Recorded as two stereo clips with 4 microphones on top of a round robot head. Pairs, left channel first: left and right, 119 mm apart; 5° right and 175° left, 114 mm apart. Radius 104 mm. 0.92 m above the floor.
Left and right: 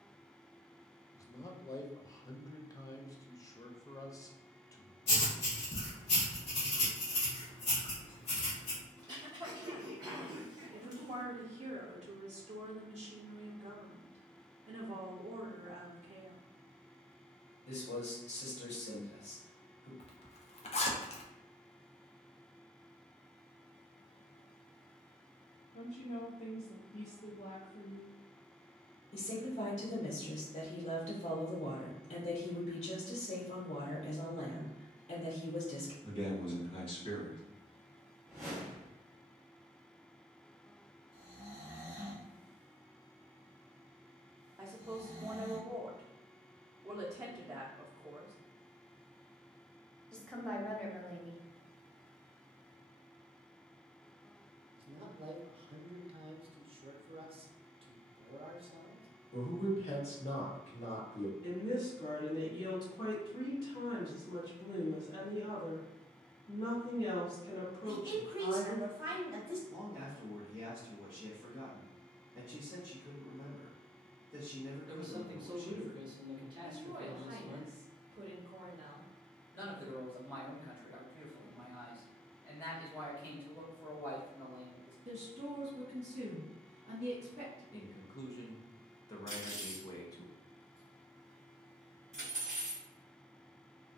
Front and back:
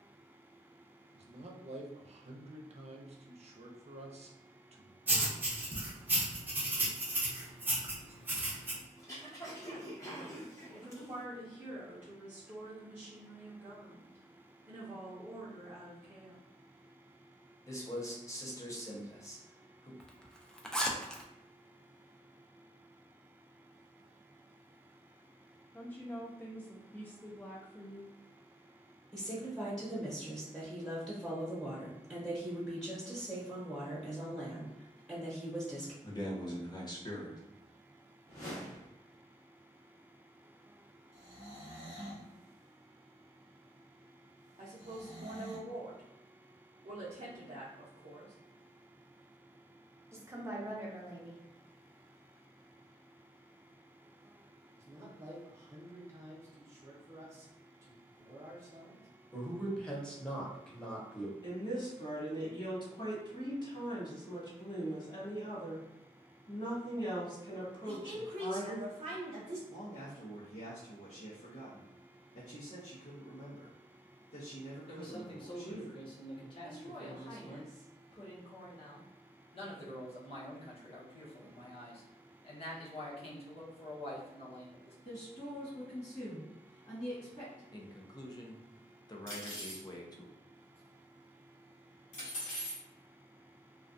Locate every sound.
1.1 s a man speaking: 155° left, 0.6 m
5.1 s writing: 105° left, 0.6 m
9.0 s throat clearing: 55° right, 0.9 m
10.7 s a woman speaking: 110° right, 0.6 m
17.7 s a man speaking: 60° left, 1.0 m
20.0 s a zipper: 80° left, 0.6 m
25.7 s a woman speaking: 70° left, 0.6 m
29.1 s a woman speaking: 90° left, 1.1 m
36.0 s a man speaking: 50° left, 1.0 m
38.3 s a whoosh: 10° left, 0.6 m
41.1 s snoring: 30° left, 1.4 m
44.6 s a woman speaking: 155° right, 0.6 m
50.1 s a woman speaking: 160° left, 0.8 m
54.8 s a man speaking: 120° right, 0.6 m
59.3 s a man speaking: 80° left, 1.1 m
61.4 s a woman speaking: 35° left, 1.4 m
67.9 s a woman speaking: 160° right, 1.0 m
69.7 s a man speaking: 5° right, 0.8 m
74.9 s a man speaking: 45° right, 0.9 m
76.6 s a woman speaking: 65° right, 0.6 m
79.5 s a man speaking: 20° left, 1.1 m
85.0 s a woman speaking: 55° right, 1.4 m
87.7 s a man speaking: 40° left, 0.6 m
89.3 s cutlery clinking: straight ahead, 1.3 m